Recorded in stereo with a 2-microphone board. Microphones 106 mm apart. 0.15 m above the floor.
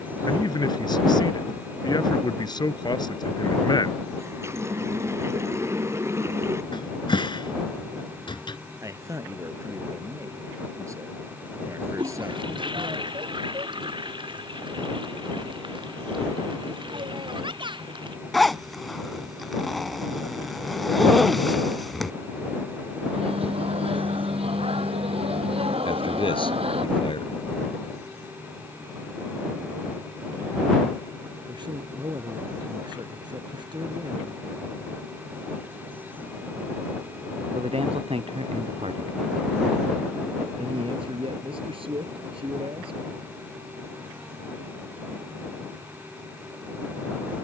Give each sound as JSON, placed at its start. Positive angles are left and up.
{"t": 0.3, "sound": "a man speaking", "side_deg": 45}
{"t": 4.2, "sound": "a running tap", "side_deg": -25}
{"t": 6.7, "sound": "a cupboard door", "side_deg": 50}
{"t": 8.8, "sound": "a man speaking", "side_deg": -30}
{"t": 12.0, "sound": "a toilet flushing", "side_deg": -50}
{"t": 18.3, "sound": "a zipper", "side_deg": 0}
{"t": 23.1, "sound": "a microwave", "side_deg": -70}
{"t": 25.9, "sound": "a man speaking", "side_deg": 60}
{"t": 31.5, "sound": "a man speaking", "side_deg": -45}
{"t": 37.5, "sound": "a man speaking", "side_deg": -75}
{"t": 40.6, "sound": "a man speaking", "side_deg": -65}